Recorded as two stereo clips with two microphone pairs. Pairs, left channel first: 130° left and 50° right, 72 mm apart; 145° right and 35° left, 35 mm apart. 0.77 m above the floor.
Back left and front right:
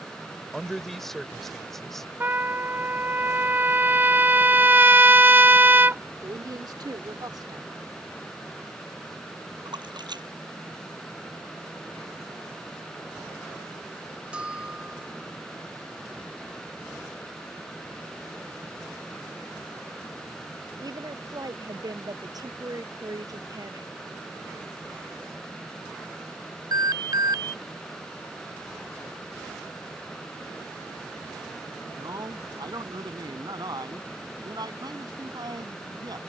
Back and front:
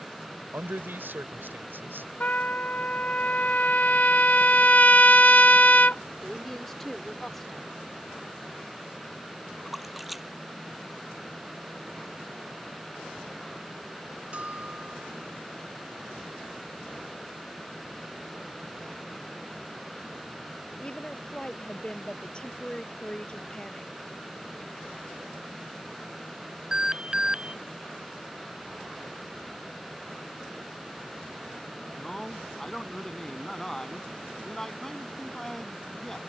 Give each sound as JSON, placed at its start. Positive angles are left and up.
{"t": 0.5, "sound": "a man speaking", "azimuth_deg": 40}
{"t": 2.2, "sound": "a trumpet", "azimuth_deg": -110}
{"t": 6.2, "sound": "a woman speaking", "azimuth_deg": -65}
{"t": 9.7, "sound": "a splash", "azimuth_deg": -55}
{"t": 14.3, "sound": "a bell", "azimuth_deg": 10}
{"t": 20.8, "sound": "a woman speaking", "azimuth_deg": -80}
{"t": 26.7, "sound": "an alarm", "azimuth_deg": -30}
{"t": 32.0, "sound": "a man speaking", "azimuth_deg": -70}